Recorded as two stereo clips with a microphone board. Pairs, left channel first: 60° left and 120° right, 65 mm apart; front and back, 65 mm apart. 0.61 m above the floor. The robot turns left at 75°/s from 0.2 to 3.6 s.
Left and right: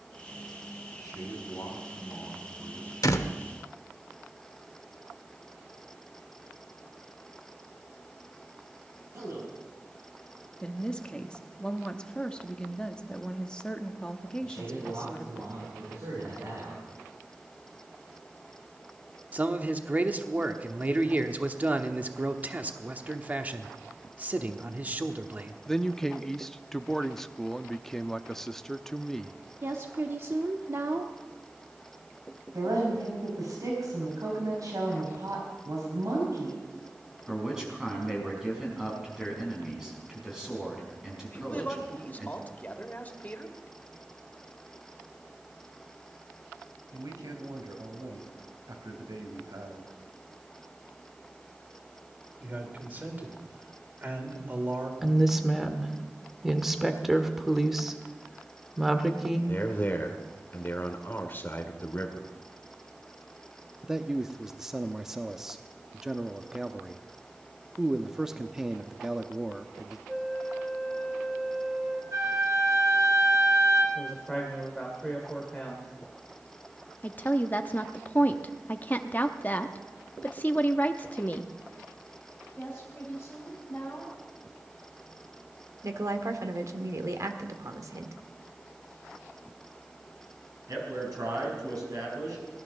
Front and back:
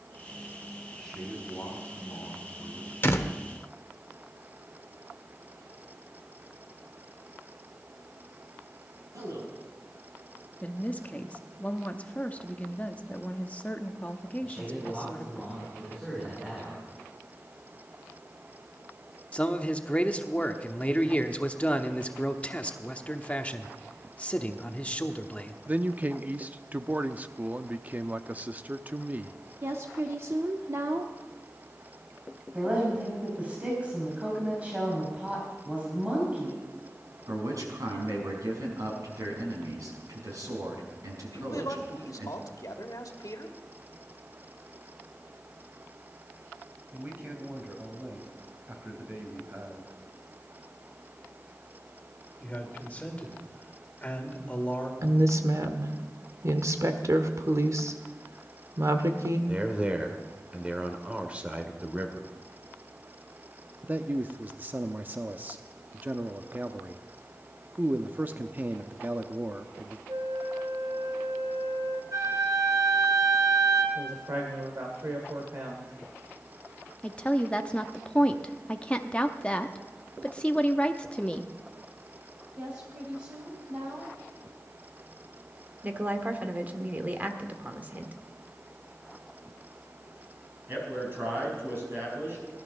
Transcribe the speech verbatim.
In this case, one wants first to be convinced that one has certain qualifications for this sort of book. Some of his greatest work in later years was done in this grotesque Western fashion, sitting on his shoulder blade. Then you came east to boarding school and became like a sister to me. Yes, pretty soon, now? They let him pick the sticks and the coconut shell in the pot was a monkey. For which crime they were given up to their enemies, to the sword, and to pillage. You live on these altogether, asked Peter. We can't wander alone after the day we've had. He had consented, and alarm. And this man, the inspector of police, Mavriky. They're there, and they're on our side of the river. That youth was the son of Marcellus, the general of cavalry, who in the first campaign of the Gallic War it was a fragment of about three or four pounds. I tell you that's not the point. I can't doubt that. But see what he writes to me. Yes, pretty soon, now? Nikolai Parfenovich immediately acted upon this hint. Hitler tried to establish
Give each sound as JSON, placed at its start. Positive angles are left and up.
{"t": 1.0, "sound": "a man speaking", "azimuth_deg": 85, "distance_m": 5.0}
{"t": 3.0, "sound": "a door slam", "azimuth_deg": 50, "distance_m": 1.1}
{"t": 9.1, "sound": "a man speaking", "azimuth_deg": -155, "distance_m": 6.0}
{"t": 10.6, "sound": "a woman speaking", "azimuth_deg": 10, "distance_m": 1.0}
{"t": 14.4, "sound": "a man speaking", "azimuth_deg": -100, "distance_m": 9.5}
{"t": 19.3, "sound": "a man speaking", "azimuth_deg": -65, "distance_m": 1.0}
{"t": 25.7, "sound": "a man speaking", "azimuth_deg": 140, "distance_m": 0.6}
{"t": 29.6, "sound": "a woman speaking", "azimuth_deg": -150, "distance_m": 0.9}
{"t": 32.5, "sound": "a woman speaking", "azimuth_deg": -110, "distance_m": 4.5}
{"t": 37.3, "sound": "a man speaking", "azimuth_deg": 160, "distance_m": 5.0}
{"t": 41.3, "sound": "a man speaking", "azimuth_deg": 0, "distance_m": 1.8}
{"t": 46.9, "sound": "a man speaking", "azimuth_deg": -120, "distance_m": 3.0}
{"t": 52.4, "sound": "a man speaking", "azimuth_deg": -65, "distance_m": 2.5}
{"t": 55.0, "sound": "a woman speaking", "azimuth_deg": 155, "distance_m": 1.4}
{"t": 59.5, "sound": "a man speaking", "azimuth_deg": 115, "distance_m": 1.8}
{"t": 63.8, "sound": "a man speaking", "azimuth_deg": 165, "distance_m": 0.7}
{"t": 70.1, "sound": "a flute", "azimuth_deg": 155, "distance_m": 1.3}
{"t": 72.1, "sound": "a flute", "azimuth_deg": -150, "distance_m": 4.5}
{"t": 74.0, "sound": "a man speaking", "azimuth_deg": 145, "distance_m": 2.0}
{"t": 77.0, "sound": "a woman speaking", "azimuth_deg": 50, "distance_m": 0.7}
{"t": 82.6, "sound": "a woman speaking", "azimuth_deg": 135, "distance_m": 3.5}
{"t": 85.8, "sound": "a woman speaking", "azimuth_deg": -120, "distance_m": 1.4}
{"t": 90.7, "sound": "a man speaking", "azimuth_deg": -130, "distance_m": 5.5}